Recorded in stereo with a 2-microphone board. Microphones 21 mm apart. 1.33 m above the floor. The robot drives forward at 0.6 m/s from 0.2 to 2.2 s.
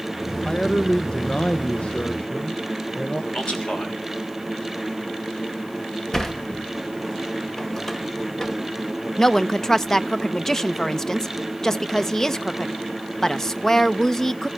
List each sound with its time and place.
0.5 s a man speaking: 40° left (ahead or behind), 0.9 m; by 3.2 s 50° left (ahead or behind), 0.8 m
3.3 s a man speaking: 55° left (ahead or behind), 3.5 m
6.1 s a sliding door: 20° left (ahead or behind), 1.2 m
9.2 s a woman speaking: 20° left (ahead or behind), 0.8 m